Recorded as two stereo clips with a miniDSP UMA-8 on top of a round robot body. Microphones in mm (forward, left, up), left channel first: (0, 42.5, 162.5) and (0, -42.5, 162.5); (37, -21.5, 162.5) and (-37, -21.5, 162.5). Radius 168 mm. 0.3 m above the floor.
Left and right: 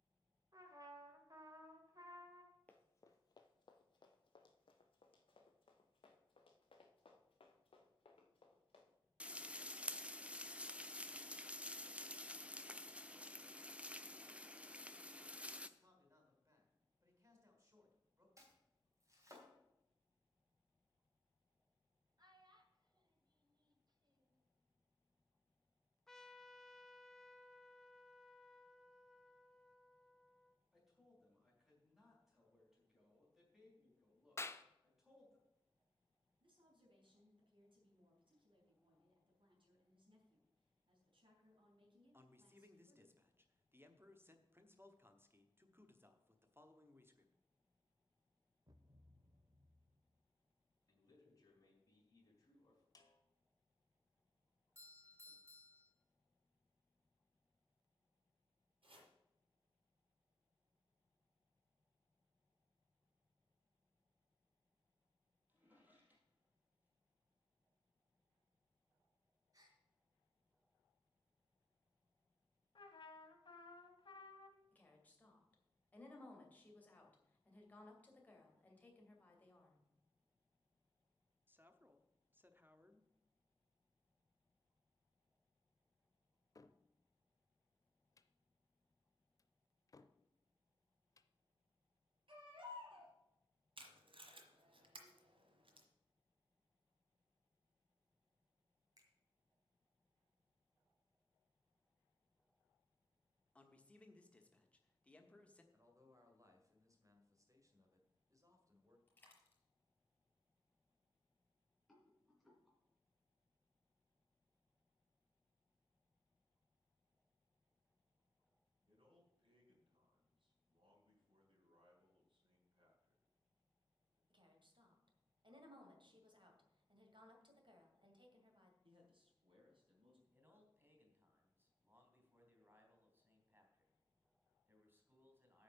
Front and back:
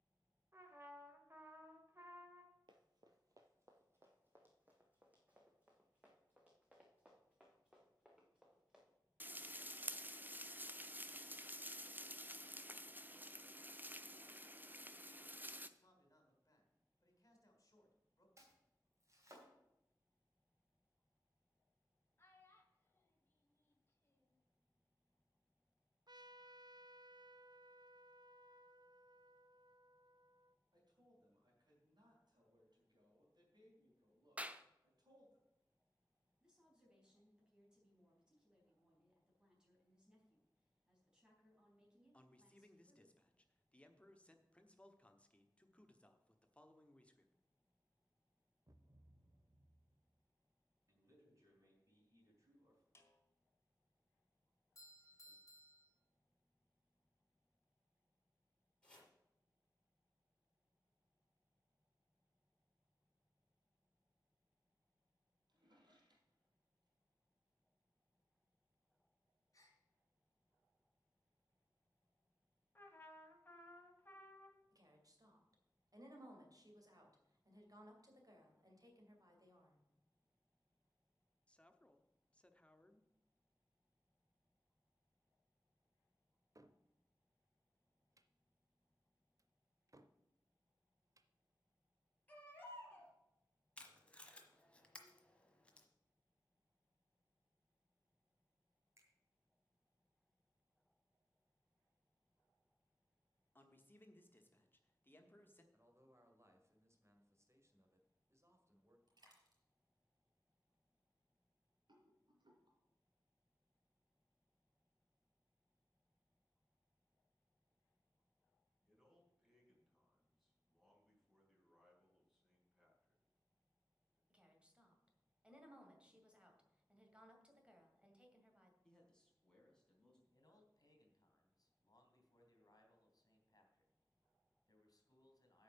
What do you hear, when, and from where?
0.5 s a trumpet: 130° right, 2 m
2.7 s running footsteps: 165° left, 0.5 m; by 9.0 s 100° left, 3.5 m
9.2 s frying: 150° right, 0.8 m
15.8 s a man speaking: 40° right, 3.5 m
18.4 s chopping: 140° right, 3 m
22.2 s a child speaking: 55° right, 1.5 m
26.1 s a trumpet: 175° left, 0.8 m
30.7 s a man speaking: straight behind, 3.5 m
34.4 s a clap: 125° left, 0.8 m
36.4 s a woman speaking: 100° right, 4 m
42.1 s a man speaking: 55° right, 1.4 m
48.7 s a thud: 135° right, 0.7 m
50.9 s a man speaking: 140° left, 4 m
53.0 s a snare drum: 50° left, 1.8 m
54.8 s a doorbell: 40° right, 3.5 m
58.8 s chopping: 80° right, 4.5 m
65.5 s a drawer: 160° right, 3 m
69.5 s a gasp: 45° right, 4.5 m
72.8 s a trumpet: 65° left, 1.4 m
74.7 s a woman speaking: 160° left, 2.5 m
81.5 s a woman speaking: 55° right, 1.0 m
86.5 s a cupboard door: 140° left, 0.6 m
92.3 s a baby crying: 70° right, 3.5 m
93.8 s tape being pulled: 75° right, 1.3 m
99.0 s a finger snap: 130° right, 2.5 m
103.5 s a man speaking: 25° left, 1.6 m
105.7 s a man speaking: 135° right, 2 m
109.1 s a dropped coin: 160° left, 5 m
111.9 s a rattle: straight behind, 2.5 m
118.8 s a man speaking: 90° right, 4.5 m
124.3 s a woman speaking: 105° right, 2 m
128.8 s a man speaking: 80° right, 4 m
130.3 s a man speaking: 30° right, 3 m